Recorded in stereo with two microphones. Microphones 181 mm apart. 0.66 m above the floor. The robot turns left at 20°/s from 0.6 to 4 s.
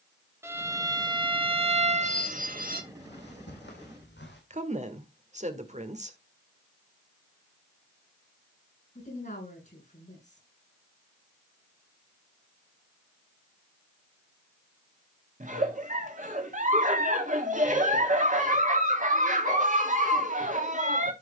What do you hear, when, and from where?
0.4 s a violin: 15° right, 1.5 m; by 2.8 s 60° right, 1.5 m
2.9 s footsteps: 70° left (ahead or behind), 2 m; by 4.4 s 80° left, 3.5 m
4.5 s a woman speaking: 40° right (ahead or behind), 1.8 m
8.9 s a woman speaking: 45° left (ahead or behind), 7 m
15.4 s a giggle: 45° right (ahead or behind), 1.6 m